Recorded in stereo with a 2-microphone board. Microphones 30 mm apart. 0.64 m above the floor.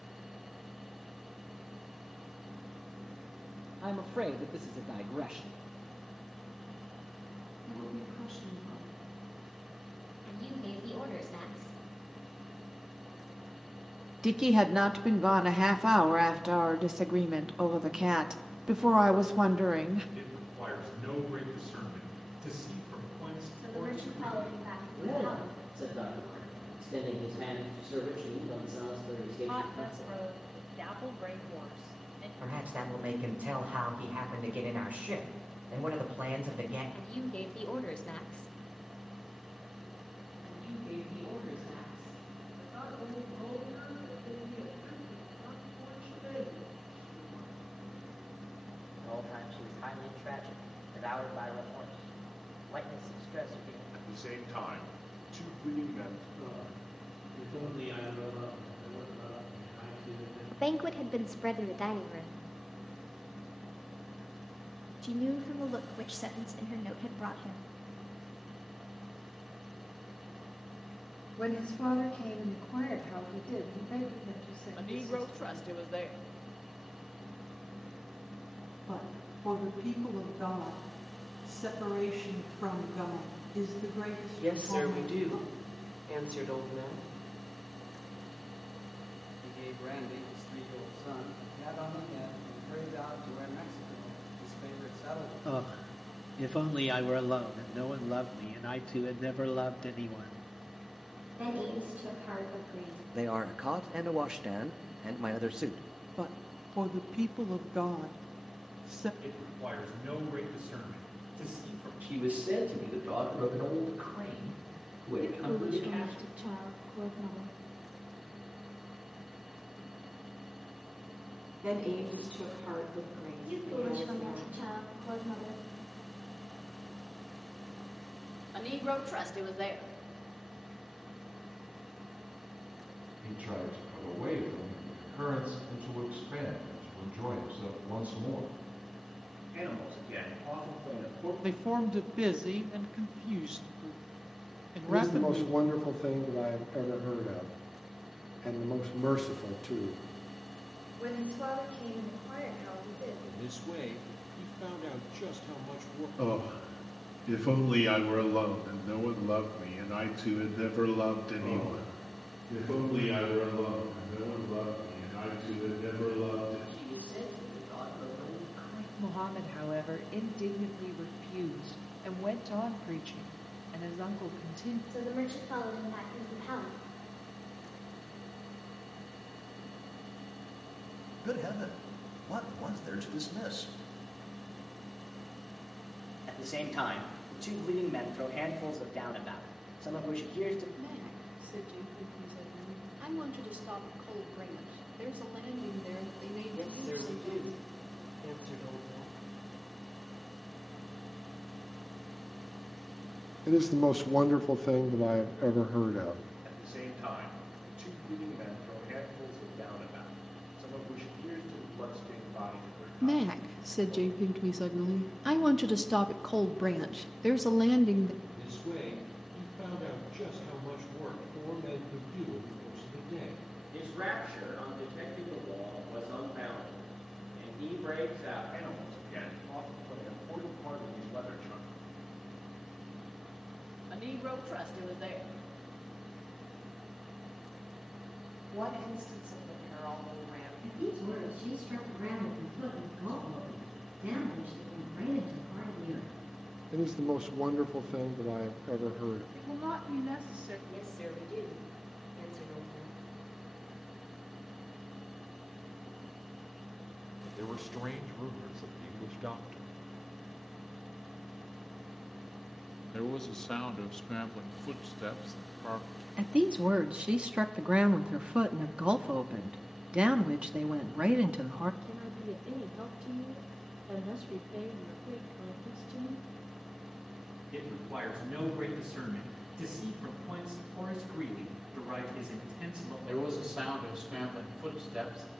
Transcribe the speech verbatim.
I'm afraid that this is a digression. What were you questioning about? You gave the orders, Max. Dicky had not been gone a half hour after our disagreement over the cat, before I was wondering. It requires no great discernment to see from whence... So the merchant followed him back to the town, said Doctor Martin, extending his hand to Sir Richmond on Salisbury's station platform. Road, dappled gray horse. Perhaps that will make him tell how he happened to get in our ship. And what are the plans of the gang? And you gave the orders, Max. And you gave the orders, Max. I thought old Collier that they would be a frequent unfortunate. At all times she was highly tragic, devoured by remorse. Lightness and stress are being... At the same time, two bleeding men. Uh, if only I had uh, a banquet had been spread in the dining room. She knew from the look which sentence in her note had brought him. When his father came and inquired how he did, he begged him to send a Negro trustee was there. But for the people of God, separation from God is the greatest. Yes, sir, we do, answered old man. He gave Randy, his three-year-old son, a pat on the head and hurried out to where Mexico, his favorite settlement. Oh, if only I were alone and no one loved me, and I too had never loved anyone. Then Ames took heart of grief. They are a cot and a washstand, and my other suit. But for the people of God, it requires no great discernment to see from... She was said to be the daughter of an old crane who had come to the castle. Child, poor mother. Then Ames took heart with grief. You foolish romantic child, poor mother. A Negro trustee was there. He tried to come away from the occurrence and to expand and to enjoy himself once more. Animals again often play an important... They formed a busy and confused group. And it is the most wonderful thing that I have ever heard of, and the most merciful too. When his father came and inquired how he did. In this way, he found out just how much work... Oh, if only I were alone and no one loved me, and I too had never loved anyone. Oh, if only I were alone and no one loved me, and I too had never loved anyone. She was said to be the daughter of an old crane. Muhammad, however, indignantly refused and went on preaching, and his uncle continued. So the merchant followed him back into the palace. Good heaven, what was there to dismiss? At the same time, the two bleeding men throw handfuls of down about, some of which adheres to... Meg, said Jacob, I want you to stop at Cold Grange. There's a landing there that they made yes, use of. Yes, there we do, answered old man. It is the most wonderful thing that I have ever heard of. At the same time, the two bleeding men throw handfuls of down about, some of which adheres to the blood-stained body of their... Mac, said J. Pinkney suddenly, I want you to stop at Cold Branch. There's a landing that... This way, you found out just how much work four men could do in the course of the day. His rapture on detecting the wall was unbounded, and he breaks out. Animals, again, often play an important part in these weather charts. A Negro trustee was there. One instance of the peril will ran. At these words, she struck the ground with her foot and gulped open. Down which it would drain into part of the earth. It is the most wonderful thing that I have ever heard. It will not be necessary. Yes, sir, we do, answered old man. There were strange rumors of the English doctor. There was a sound of scrambling footsteps and carpet. At these words, she struck the ground with her foot and a gulf opened, down which they went right into the heart. Can I be of any help to you, and thus repay your great kindness to me? It requires no great discernment to see from whence Horace Greeley derived his intense love. There was a sound of scrambling footsteps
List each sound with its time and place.
3.8 s a man speaking: 25° right (ahead or behind), 0.6 m
7.7 s a woman speaking: 5° right (ahead or behind), 4 m
10.2 s a woman speaking: 5° left (ahead or behind), 3 m
14.2 s a woman speaking: 15° right (ahead or behind), 0.6 m
20.1 s a man speaking: 25° right (ahead or behind), 6 m
23.6 s a woman speaking: 70° right (ahead or behind), 4 m
24.9 s a man speaking: 50° right (ahead or behind), 5 m
29.5 s a woman speaking: 30° right (ahead or behind), 0.9 m
32.4 s a man speaking: 70° right (ahead or behind), 2.5 m
36.9 s a woman speaking: 40° left (ahead or behind), 1.0 m
40.4 s a woman speaking: 65° right (ahead or behind), 3.5 m
42.6 s a woman speaking: 60° right (ahead or behind), 4 m
49.0 s a man speaking: centre (ahead or behind), 2.5 m
53.9 s a man speaking: centre (ahead or behind), 1.6 m
56.4 s a man speaking: 40° right (ahead or behind), 6.5 m
60.5 s a woman speaking: 10° left (ahead or behind), 0.7 m
65.0 s a woman speaking: centre (ahead or behind), 0.8 m
71.4 s a woman speaking: 45° left (ahead or behind), 1.1 m
74.8 s a woman speaking: 25° left (ahead or behind), 0.6 m
78.9 s a woman speaking: 15° right (ahead or behind), 4.5 m
84.4 s a woman speaking: 40° right (ahead or behind), 2.0 m
89.4 s a man speaking: 20° right (ahead or behind), 3 m
95.5 s a man speaking: 35° left (ahead or behind), 0.6 m
101.4 s a woman speaking: 75° right (ahead or behind), 6 m
103.1 s a man speaking: 20° right (ahead or behind), 0.5 m
106.2 s a woman speaking: 20° right (ahead or behind), 0.5 m
109.2 s a man speaking: 50° right (ahead or behind), 2.5 m
112.0 s a man speaking: 65° right (ahead or behind), 4.5 m
115.2 s a woman speaking: 45° right (ahead or behind), 1.4 m
121.6 s a woman speaking: 55° right (ahead or behind), 4.5 m
123.5 s a woman speaking: 70° right (ahead or behind), 4.5 m
128.5 s a woman speaking: 10° left (ahead or behind), 1.4 m
133.2 s a man speaking: 70° right (ahead or behind), 4 m
139.5 s a man speaking: 75° right (ahead or behind), 4.5 m
141.4 s a man speaking: 25° right (ahead or behind), 0.6 m
144.9 s a man speaking: 25° left (ahead or behind), 1.2 m
151.0 s a woman speaking: 65° right (ahead or behind), 3 m
153.2 s a man speaking: 20° right (ahead or behind), 0.7 m
156.2 s a man speaking: 20° left (ahead or behind), 1.1 m
161.4 s a man speaking: 55° right (ahead or behind), 5.5 m
166.7 s a man speaking: 70° right (ahead or behind), 6 m
169.0 s a woman speaking: 35° left (ahead or behind), 0.8 m
174.9 s a woman speaking: 35° left (ahead or behind), 1.9 m
181.2 s a man speaking: 20° left (ahead or behind), 1.2 m
186.3 s a man speaking: 30° left (ahead or behind), 1.8 m
190.8 s a woman speaking: 60° right (ahead or behind), 1.3 m
196.5 s a woman speaking: 65° right (ahead or behind), 3 m
203.5 s a man speaking: 15° left (ahead or behind), 0.6 m
206.4 s a man speaking: 35° right (ahead or behind), 3.5 m
213.0 s a woman speaking: centre (ahead or behind), 0.6 m
218.2 s a man speaking: 5° right (ahead or behind), 2 m
223.7 s a man speaking: 40° right (ahead or behind), 6 m
228.5 s a man speaking: 10° left (ahead or behind), 3 m
233.9 s a woman speaking: 35° right (ahead or behind), 1.0 m
238.5 s a woman speaking: 35° right (ahead or behind), 4 m
240.6 s a woman speaking: 80° right, 5 m
246.7 s a man speaking: 20° right (ahead or behind), 0.5 m
249.3 s a woman speaking: 50° right (ahead or behind), 1.5 m
250.7 s a woman speaking: 20° left (ahead or behind), 2.5 m
257.4 s a man speaking: 15° right (ahead or behind), 0.8 m
262.9 s a man speaking: 20° left (ahead or behind), 0.5 m
266.2 s a woman speaking: 35° right (ahead or behind), 0.6 m
271.8 s a woman speaking: 40° right (ahead or behind), 0.9 m
277.5 s a man speaking: 30° right (ahead or behind), 4.5 m
283.1 s a man speaking: 25° right (ahead or behind), 3 m